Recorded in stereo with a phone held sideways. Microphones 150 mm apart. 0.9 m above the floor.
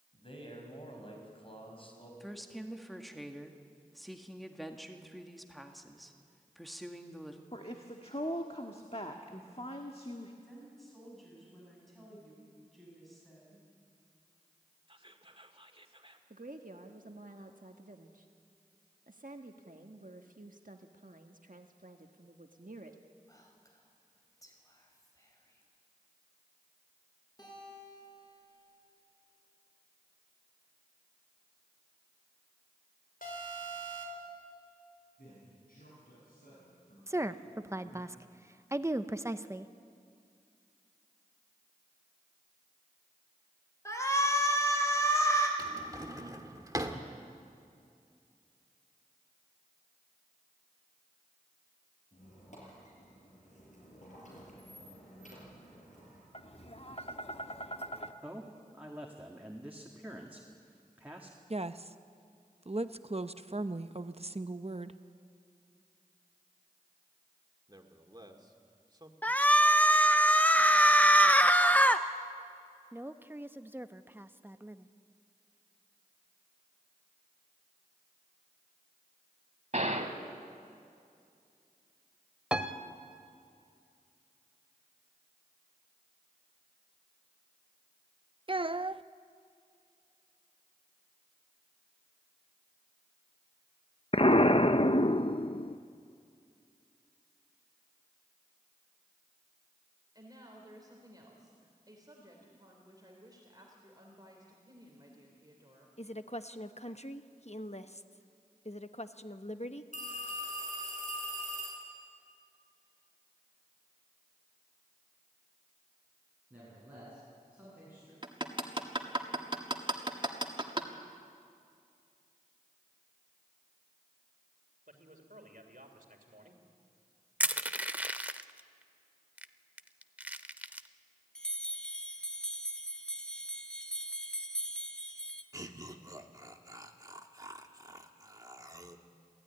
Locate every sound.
0.1 s a man speaking: 35° left (ahead or behind), 5.5 m
2.2 s a woman speaking: centre (ahead or behind), 1.7 m
7.5 s a woman speaking: 40° left (ahead or behind), 1.5 m
10.4 s a woman speaking: centre (ahead or behind), 7.5 m
14.9 s whispering: 35° right (ahead or behind), 2 m
16.3 s a woman speaking: 65° right (ahead or behind), 1.4 m
23.3 s whispering: 25° left (ahead or behind), 5 m
27.4 s a guitar: 30° left (ahead or behind), 7.5 m
33.2 s an alarm: 70° left (ahead or behind), 4.5 m
35.2 s a man speaking: 75° left (ahead or behind), 7.5 m
37.1 s a woman speaking: 20° right (ahead or behind), 0.7 m
43.9 s a shout: 20° left (ahead or behind), 4.5 m
45.6 s a drawer: 25° right (ahead or behind), 1.6 m
52.1 s a squeak: 55° left (ahead or behind), 7 m
56.3 s tapping: 40° left (ahead or behind), 1.1 m
58.2 s a man speaking: 10° right (ahead or behind), 1.8 m
61.5 s a woman speaking: 45° right (ahead or behind), 0.7 m
67.7 s a man speaking: 30° right (ahead or behind), 2 m
69.2 s a shout: 10° left (ahead or behind), 0.6 m
72.9 s a woman speaking: 15° right (ahead or behind), 0.8 m
79.7 s a gunshot: 50° right (ahead or behind), 2.0 m
82.5 s a piano: 5° right (ahead or behind), 1.1 m
88.5 s a child speaking: 35° right (ahead or behind), 0.5 m
94.1 s an explosion: 40° left (ahead or behind), 0.6 m
100.2 s a woman speaking: 25° right (ahead or behind), 3.5 m
106.0 s a woman speaking: 45° left (ahead or behind), 1.0 m
109.9 s a phone ringing: 55° left (ahead or behind), 6.5 m
116.5 s a man speaking: 10° right (ahead or behind), 8.5 m
118.2 s hammering: 30° right (ahead or behind), 1.6 m
124.9 s a man speaking: 70° right (ahead or behind), 3 m
127.4 s crushing: 10° right (ahead or behind), 0.7 m
131.3 s a bell: 5° left (ahead or behind), 1.4 m
135.5 s laughter: 25° right (ahead or behind), 1.6 m